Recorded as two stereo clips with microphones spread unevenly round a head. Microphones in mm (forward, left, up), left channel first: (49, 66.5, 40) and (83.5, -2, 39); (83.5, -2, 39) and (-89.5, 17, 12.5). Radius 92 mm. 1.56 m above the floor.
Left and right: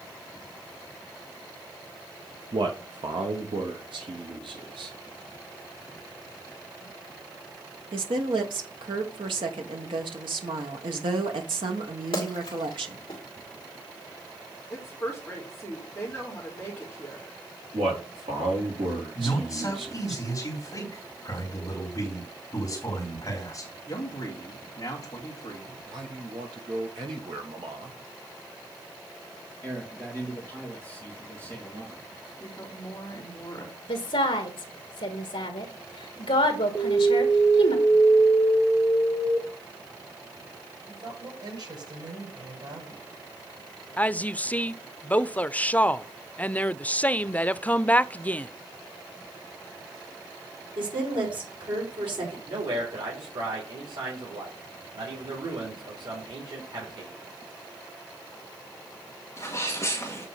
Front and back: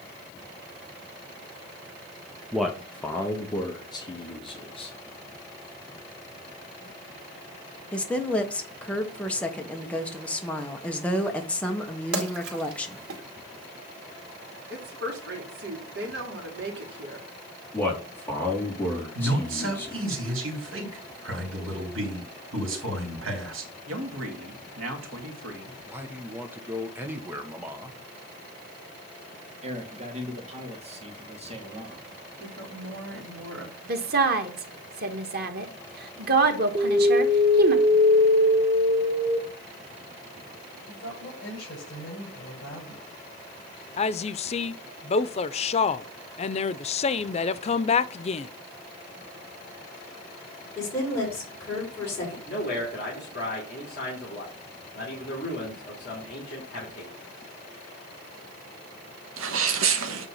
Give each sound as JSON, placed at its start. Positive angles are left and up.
{"t": 2.5, "sound": "a man speaking", "azimuth_deg": -105, "distance_m": 0.7}
{"t": 7.9, "sound": "a woman speaking", "azimuth_deg": -90, "distance_m": 1.3}
{"t": 12.1, "sound": "a splash", "azimuth_deg": 165, "distance_m": 2.0}
{"t": 14.7, "sound": "a woman speaking", "azimuth_deg": -155, "distance_m": 2.5}
{"t": 17.7, "sound": "a man speaking", "azimuth_deg": -85, "distance_m": 3.0}
{"t": 19.1, "sound": "a man speaking", "azimuth_deg": -175, "distance_m": 3.5}
{"t": 23.9, "sound": "a man speaking", "azimuth_deg": -175, "distance_m": 2.0}
{"t": 25.9, "sound": "a man speaking", "azimuth_deg": -105, "distance_m": 1.5}
{"t": 29.6, "sound": "a man speaking", "azimuth_deg": -130, "distance_m": 2.0}
{"t": 32.4, "sound": "a woman speaking", "azimuth_deg": -175, "distance_m": 3.0}
{"t": 33.9, "sound": "a woman speaking", "azimuth_deg": 135, "distance_m": 1.4}
{"t": 36.8, "sound": "an alarm", "azimuth_deg": -145, "distance_m": 1.3}
{"t": 40.9, "sound": "a woman speaking", "azimuth_deg": -40, "distance_m": 6.0}
{"t": 44.0, "sound": "a woman speaking", "azimuth_deg": 45, "distance_m": 0.5}
{"t": 50.8, "sound": "a woman speaking", "azimuth_deg": -70, "distance_m": 4.5}
{"t": 52.5, "sound": "a man speaking", "azimuth_deg": -55, "distance_m": 3.0}
{"t": 59.4, "sound": "a sneeze", "azimuth_deg": -170, "distance_m": 1.3}